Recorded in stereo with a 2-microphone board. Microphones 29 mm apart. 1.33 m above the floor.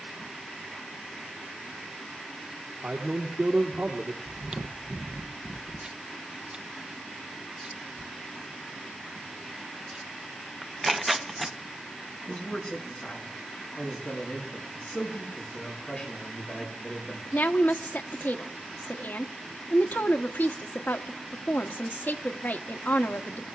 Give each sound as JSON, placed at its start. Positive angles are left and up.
{"t": 2.8, "sound": "a man speaking", "side_deg": -85, "distance_m": 2.5}
{"t": 4.2, "sound": "chewing", "side_deg": -30, "distance_m": 0.6}
{"t": 10.6, "sound": "tearing paper", "side_deg": 0, "distance_m": 0.7}
{"t": 12.3, "sound": "a man speaking", "side_deg": 30, "distance_m": 6.5}
{"t": 17.3, "sound": "a woman speaking", "side_deg": 80, "distance_m": 0.9}